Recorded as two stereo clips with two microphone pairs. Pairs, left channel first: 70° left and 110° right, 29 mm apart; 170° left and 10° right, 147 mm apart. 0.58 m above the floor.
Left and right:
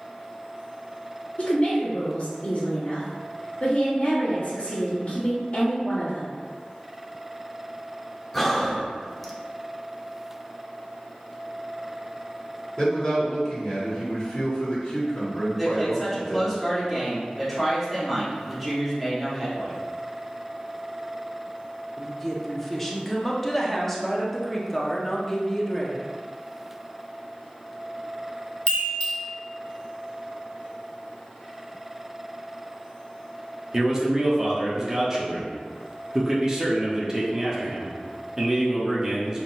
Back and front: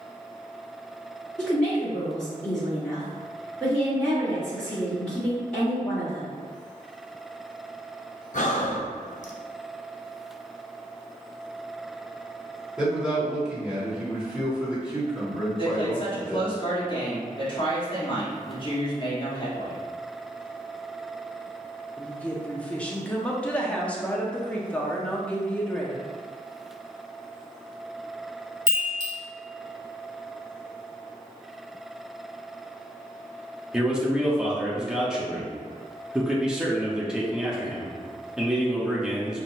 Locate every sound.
1.4 s a woman speaking: 90° left, 1.4 m
8.3 s breathing: 150° left, 0.6 m
12.8 s a man speaking: 70° left, 1.4 m
15.6 s a woman speaking: 165° left, 1.3 m
22.0 s a woman speaking: 125° left, 0.6 m
28.7 s a chime: 20° left, 1.4 m
33.7 s a man speaking: 90° right, 0.8 m